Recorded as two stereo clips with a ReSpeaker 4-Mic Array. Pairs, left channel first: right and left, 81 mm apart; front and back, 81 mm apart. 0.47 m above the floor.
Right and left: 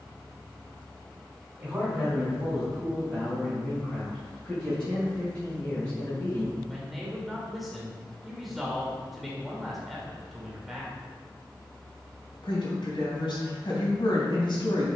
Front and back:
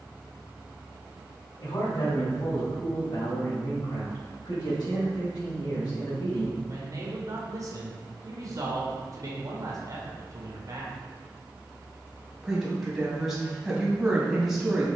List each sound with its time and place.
1.6 s a man speaking: 15° left, 3 m; by 6.5 s 35° right, 3.5 m
6.7 s a man speaking: straight behind, 1.9 m
12.4 s a woman speaking: 100° right, 2.5 m